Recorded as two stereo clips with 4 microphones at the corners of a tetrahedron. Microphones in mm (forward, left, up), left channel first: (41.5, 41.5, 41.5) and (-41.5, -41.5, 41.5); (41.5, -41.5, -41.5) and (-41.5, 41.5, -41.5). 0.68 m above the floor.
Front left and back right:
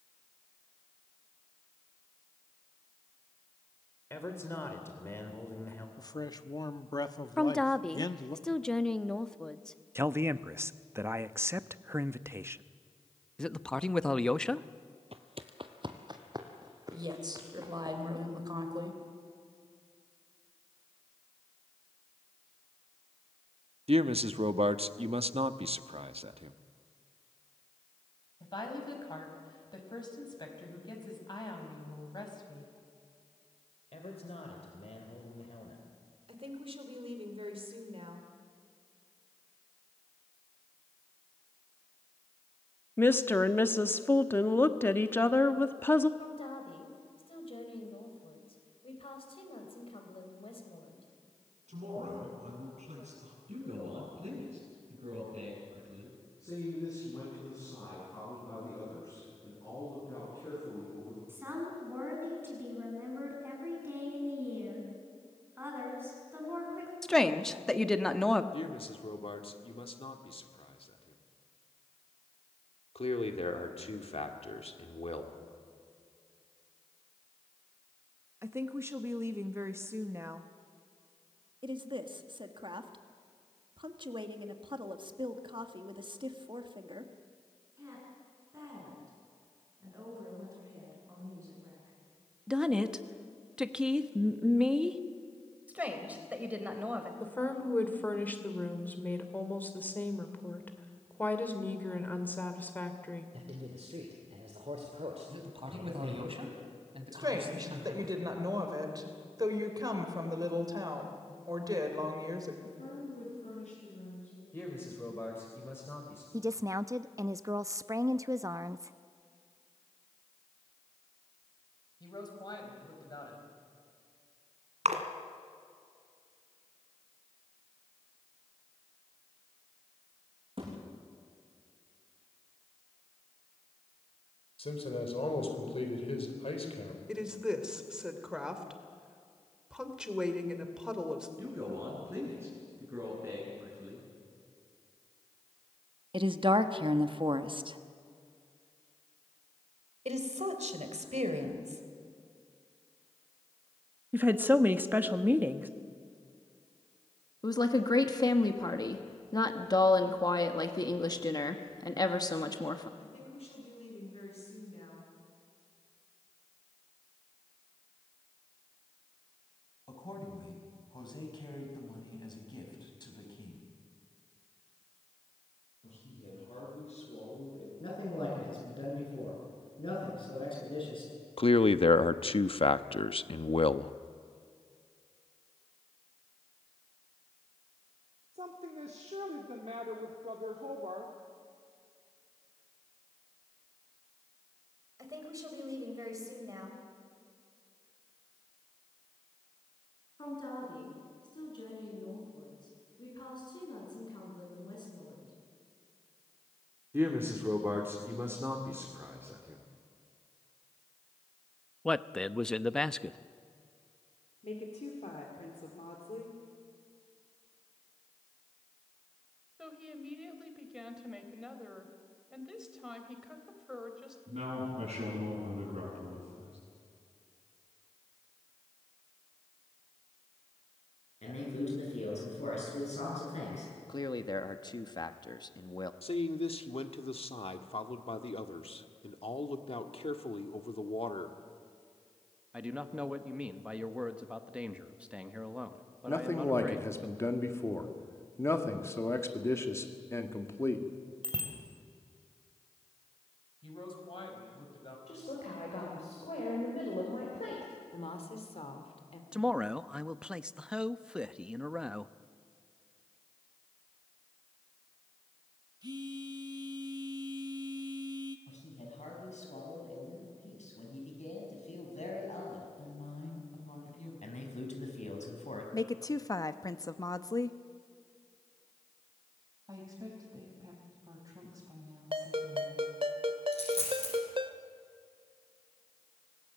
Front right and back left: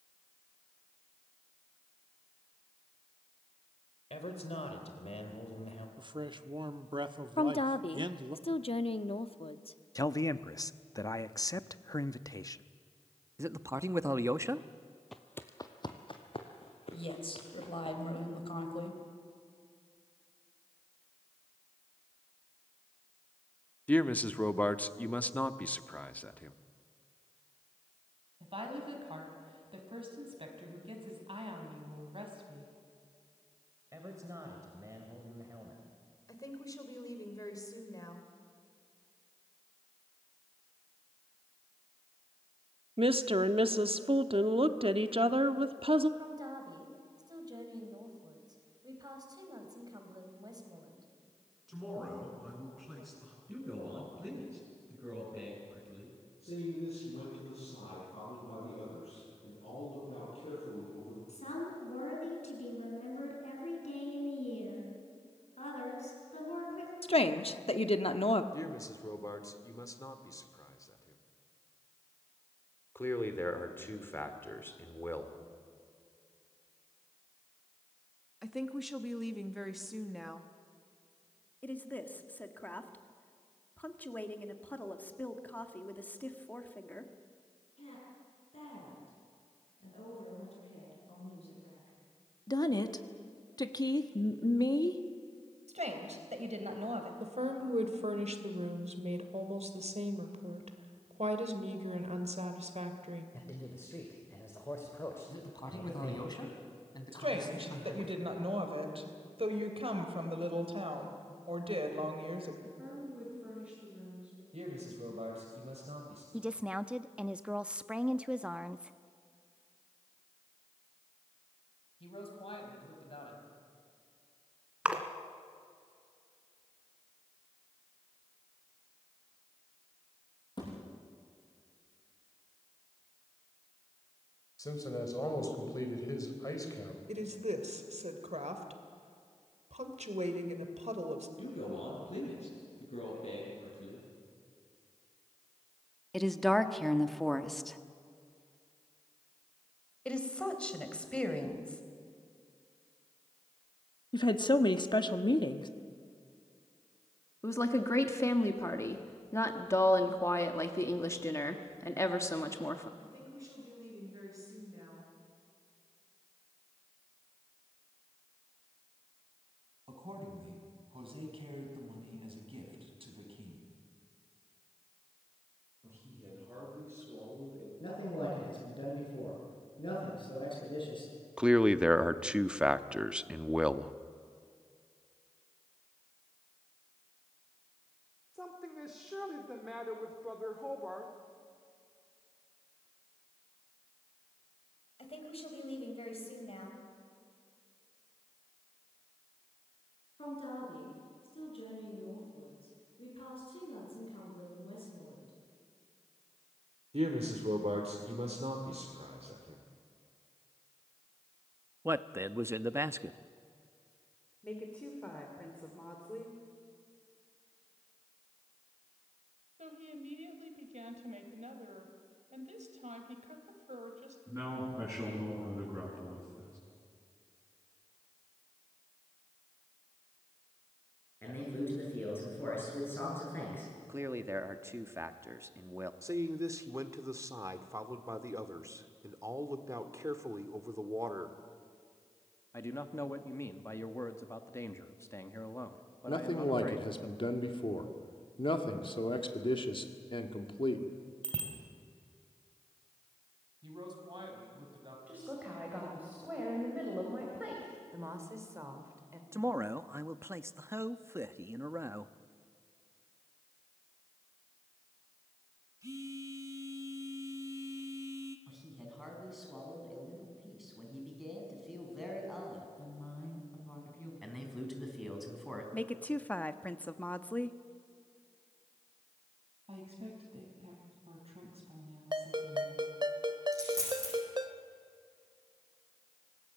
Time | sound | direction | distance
4.1 | a man speaking | 25° right | 3 m
6.0 | a man speaking | 95° left | 0.9 m
7.4 | a woman speaking | 40° right | 0.8 m
9.9 | a man speaking | 80° right | 0.6 m
13.4 | a man speaking | 120° left | 0.6 m
15.1 | footsteps | 135° right | 1.1 m
16.9 | a woman speaking | 80° right | 3 m
23.9 | a man speaking | 120° right | 0.8 m
28.4 | a woman speaking | 95° left | 4 m
33.9 | a man speaking | 75° left | 3 m
36.3 | a woman speaking | 105° right | 3 m
43.0 | a woman speaking | 115° left | 1.0 m
46.2 | a woman speaking | 80° left | 4 m
51.7 | a man speaking | 135° right | 8 m
53.5 | a man speaking | 155° right | 7 m
56.4 | a man speaking | 15° right | 10 m
61.3 | a woman speaking | 65° right | 7 m
67.0 | a woman speaking | 40° right | 1.1 m
68.5 | a man speaking | 15° left | 2.0 m
73.0 | a man speaking | 25° left | 2 m
78.4 | a woman speaking | 140° right | 1.0 m
81.6 | a woman speaking | 115° right | 1.5 m
87.8 | a woman speaking | 70° right | 9.5 m
92.5 | a woman speaking | 55° right | 1.2 m
95.7 | a woman speaking | 150° left | 3.5 m
97.2 | a woman speaking | 120° left | 2 m
103.3 | a man speaking | 110° right | 2.5 m
105.3 | a man speaking | 100° right | 4 m
107.1 | a woman speaking | 170° left | 3.5 m
112.6 | a woman speaking | 55° left | 8 m
114.5 | a man speaking | 115° left | 3.5 m
116.3 | a woman speaking | 155° right | 0.5 m
122.0 | a man speaking | 10° right | 4.5 m
124.8 | a splash | 145° right | 1.8 m
130.6 | a thud | 95° right | 9 m
134.6 | a man speaking | 15° left | 3.5 m
137.1 | a woman speaking | 140° left | 2.5 m
141.4 | a man speaking | 70° right | 9.5 m
146.1 | a woman speaking | 135° right | 1.2 m
150.1 | a woman speaking | 125° right | 2.5 m
154.1 | a woman speaking | 70° right | 1.1 m
157.4 | a woman speaking | 10° left | 1.2 m
163.0 | a woman speaking | 75° left | 9.5 m
169.9 | a man speaking | 95° left | 4.5 m
175.8 | a man speaking | 65° left | 9 m
177.8 | a man speaking | straight ahead | 9 m
181.4 | a man speaking | 55° left | 0.7 m
188.3 | a woman speaking | 140° right | 1.7 m
195.0 | a woman speaking | 75° right | 4.5 m
200.2 | a woman speaking | 5° right | 8.5 m
206.9 | a man speaking | 155° left | 2 m
211.8 | a man speaking | 120° left | 0.5 m
214.4 | a woman speaking | 35° left | 2.5 m
219.6 | a woman speaking | 140° left | 3 m
224.3 | a man speaking | 150° right | 6.5 m
231.2 | a man speaking | 25° left | 9.5 m
233.9 | a man speaking | 80° left | 1.0 m
236.0 | a man speaking | 75° left | 1.4 m
242.5 | a man speaking | 70° right | 1.2 m
246.1 | a man speaking | 20° right | 1.8 m
251.2 | a bicycle bell | 90° left | 2.5 m
253.6 | a man speaking | 85° left | 5 m
255.1 | a woman speaking | 60° left | 4 m
257.9 | a woman speaking | 70° left | 2.5 m
259.3 | a man speaking | 150° left | 0.6 m
265.8 | a phone buzzing | 175° right | 1.5 m
268.5 | a man speaking | 45° left | 6 m
272.8 | a woman speaking | 25° left | 6.5 m
274.2 | a man speaking | 45° left | 4 m
275.7 | a woman speaking | 20° left | 0.8 m
279.7 | a woman speaking | 170° left | 4 m
282.1 | a ringtone | 175° right | 1.2 m
283.5 | a dropped coin | 75° left | 7.5 m